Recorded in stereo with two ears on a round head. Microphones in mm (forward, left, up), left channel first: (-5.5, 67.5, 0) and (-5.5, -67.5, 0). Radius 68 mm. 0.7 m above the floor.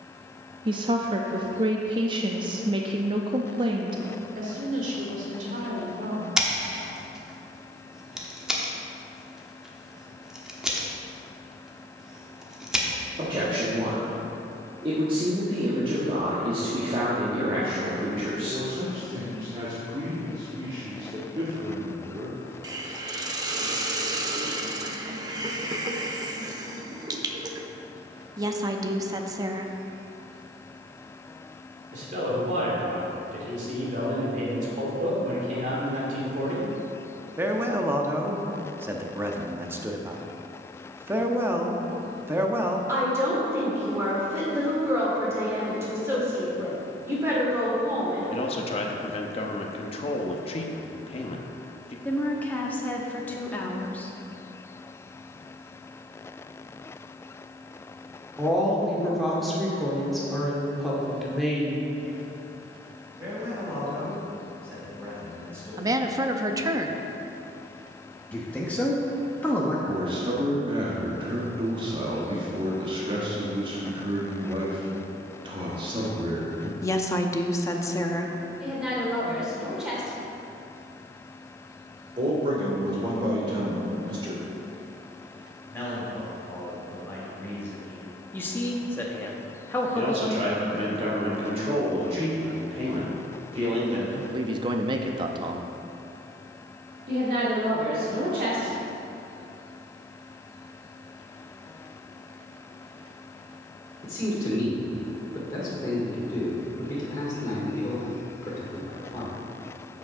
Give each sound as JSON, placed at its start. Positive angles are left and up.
{"t": 0.7, "sound": "a woman speaking", "side_deg": -30, "distance_m": 0.5}
{"t": 4.3, "sound": "a woman speaking", "side_deg": -55, "distance_m": 1.8}
{"t": 6.4, "sound": "scissors", "side_deg": -5, "distance_m": 1.2}
{"t": 13.2, "sound": "a man speaking", "side_deg": -35, "distance_m": 1.2}
{"t": 18.5, "sound": "a man speaking", "side_deg": -30, "distance_m": 1.3}
{"t": 22.6, "sound": "a hiss", "side_deg": -25, "distance_m": 0.7}
{"t": 28.4, "sound": "a woman speaking", "side_deg": -25, "distance_m": 0.6}
{"t": 31.9, "sound": "a man speaking", "side_deg": -55, "distance_m": 2.5}
{"t": 37.4, "sound": "a man speaking", "side_deg": -15, "distance_m": 0.8}
{"t": 42.9, "sound": "a woman speaking", "side_deg": -20, "distance_m": 2.5}
{"t": 48.3, "sound": "a man speaking", "side_deg": 40, "distance_m": 0.8}
{"t": 52.0, "sound": "a woman speaking", "side_deg": 10, "distance_m": 1.0}
{"t": 58.4, "sound": "a woman speaking", "side_deg": 0, "distance_m": 1.7}
{"t": 63.2, "sound": "a man speaking", "side_deg": -15, "distance_m": 3.0}
{"t": 65.8, "sound": "a woman speaking", "side_deg": -25, "distance_m": 0.5}
{"t": 68.3, "sound": "a man speaking", "side_deg": 10, "distance_m": 0.9}
{"t": 69.9, "sound": "a man speaking", "side_deg": -35, "distance_m": 1.4}
{"t": 76.8, "sound": "a woman speaking", "side_deg": 20, "distance_m": 0.7}
{"t": 78.6, "sound": "a woman speaking", "side_deg": -5, "distance_m": 2.5}
{"t": 82.2, "sound": "a man speaking", "side_deg": -30, "distance_m": 2.0}
{"t": 85.7, "sound": "a man speaking", "side_deg": 15, "distance_m": 2.5}
{"t": 88.3, "sound": "a man speaking", "side_deg": 15, "distance_m": 0.9}
{"t": 90.0, "sound": "a man speaking", "side_deg": -40, "distance_m": 2.5}
{"t": 94.1, "sound": "a man speaking", "side_deg": -30, "distance_m": 0.5}
{"t": 97.1, "sound": "a woman speaking", "side_deg": -65, "distance_m": 2.0}
{"t": 104.0, "sound": "a man speaking", "side_deg": 20, "distance_m": 1.7}